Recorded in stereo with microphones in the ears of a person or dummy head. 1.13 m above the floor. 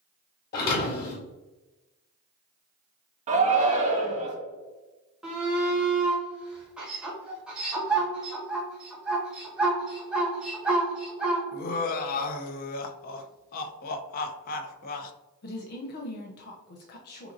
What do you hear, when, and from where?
0.5 s a thud: 50° left (ahead or behind), 1.9 m
3.3 s a shout: 35° right (ahead or behind), 1.4 m
5.2 s a shout: centre (ahead or behind), 1.4 m
11.5 s laughter: 45° left (ahead or behind), 0.6 m
15.4 s a woman speaking: 60° left (ahead or behind), 0.8 m